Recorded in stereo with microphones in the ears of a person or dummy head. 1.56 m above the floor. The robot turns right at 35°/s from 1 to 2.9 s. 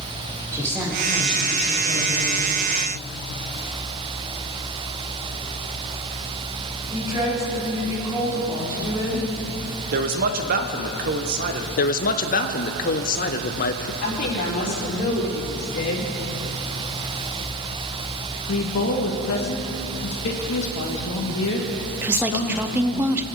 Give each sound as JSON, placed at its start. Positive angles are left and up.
{"t": 0.5, "sound": "a woman speaking", "azimuth_deg": -160, "distance_m": 3.5}
{"t": 6.9, "sound": "a woman speaking", "side_deg": -15, "distance_m": 4.0}
{"t": 9.9, "sound": "a man speaking", "side_deg": -50, "distance_m": 0.9}
{"t": 11.8, "sound": "a man speaking", "side_deg": 50, "distance_m": 0.6}
{"t": 14.0, "sound": "a woman speaking", "side_deg": 55, "distance_m": 5.0}
{"t": 18.5, "sound": "a woman speaking", "side_deg": 80, "distance_m": 1.8}
{"t": 22.0, "sound": "a woman speaking", "side_deg": -5, "distance_m": 0.6}